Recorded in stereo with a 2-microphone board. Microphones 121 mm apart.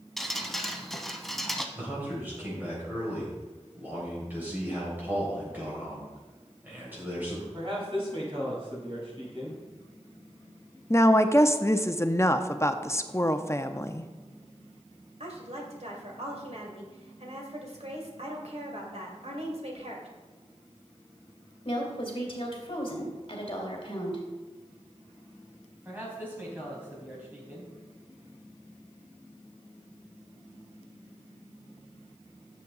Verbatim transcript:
The hunters came back early, longing to see how Paul had gone on, and to their surprise. Perhaps this may tell us, said the Archdeacon. Now I guess this is enough about the squirrel family. I should like to die for all humanity, and as for disgrace, I don't care about that. Our names may perish. Milk was retailed frozen at a dollar a pound. Perhaps this may tell us, said the Archdeacon.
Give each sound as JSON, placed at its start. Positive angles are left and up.
{"t": 0.2, "sound": "dripping", "side_deg": 0, "distance_m": 0.9}
{"t": 1.8, "sound": "a man speaking", "side_deg": -15, "distance_m": 3.5}
{"t": 7.5, "sound": "a man speaking", "side_deg": -50, "distance_m": 5.0}
{"t": 10.9, "sound": "a woman speaking", "side_deg": 25, "distance_m": 0.5}
{"t": 15.2, "sound": "a woman speaking", "side_deg": -65, "distance_m": 2.0}
{"t": 21.6, "sound": "a woman speaking", "side_deg": 50, "distance_m": 2.5}
{"t": 25.9, "sound": "a man speaking", "side_deg": -15, "distance_m": 3.5}